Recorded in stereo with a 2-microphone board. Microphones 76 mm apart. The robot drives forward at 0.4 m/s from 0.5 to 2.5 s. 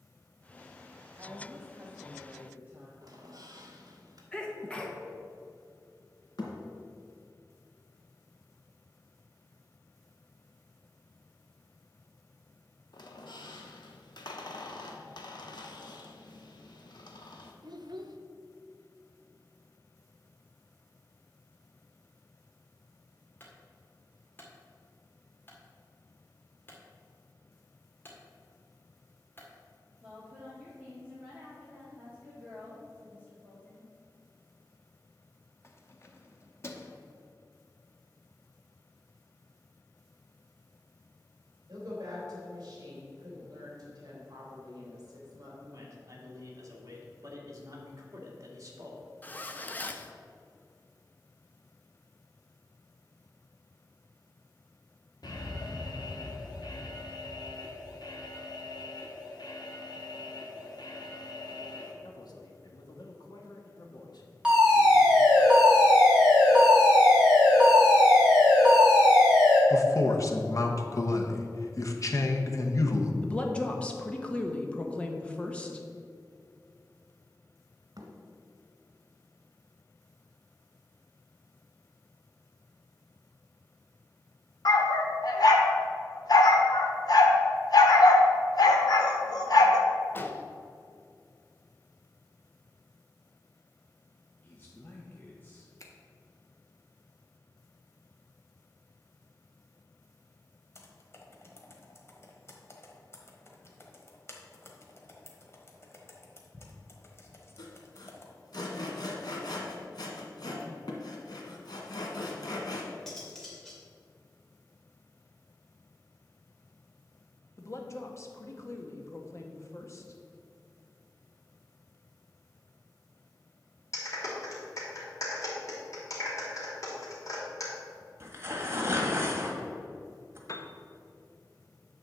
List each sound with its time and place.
1.2 s a woman speaking: 35° right (ahead or behind), 0.7 m; by 2.9 s 20° right (ahead or behind), 1.2 m
3.0 s a squeak: 55° right (ahead or behind), 1.3 m
4.3 s a sneeze: 15° left (ahead or behind), 1.1 m
6.4 s a thud: 75° left (ahead or behind), 2.5 m
12.9 s a squeak: 80° left, 1.0 m
17.6 s a child speaking: 70° right (ahead or behind), 0.9 m
23.4 s a clunk: 30° left (ahead or behind), 1.9 m
30.0 s a woman speaking: 15° right (ahead or behind), 1.9 m
35.6 s keys jangling: 35° left (ahead or behind), 0.9 m
41.7 s a woman speaking: 50° right (ahead or behind), 3 m
45.6 s a man speaking: 45° right (ahead or behind), 2.0 m
49.2 s a zipper: 25° left (ahead or behind), 0.6 m
55.2 s an alarm: 70° left (ahead or behind), 1.5 m
62.0 s a man speaking: 65° left (ahead or behind), 1.5 m
64.4 s a fire alarm: 10° right (ahead or behind), 3 m
69.7 s a man speaking: 50° left (ahead or behind), 0.9 m
73.2 s a woman speaking: 15° left (ahead or behind), 1.1 m
78.0 s a thud: 60° right (ahead or behind), 1.5 m
84.7 s a dog barking: 60° left (ahead or behind), 1.1 m
90.2 s an explosion: 30° left (ahead or behind), 0.7 m
94.4 s a man speaking: 25° left (ahead or behind), 0.9 m
95.8 s a finger snap: 45° left (ahead or behind), 1.3 m
100.8 s typing on a keyboard: 35° left (ahead or behind), 1.3 m
107.6 s sawing: 65° left (ahead or behind), 1.6 m
113.1 s cutlery clinking: 5° left (ahead or behind), 2 m
117.6 s a woman speaking: 40° left (ahead or behind), 1.2 m
123.9 s a clap: 50° left (ahead or behind), 2.5 m
128.2 s tearing paper: 35° right (ahead or behind), 1.3 m
130.5 s a piano: 45° left (ahead or behind), 0.7 m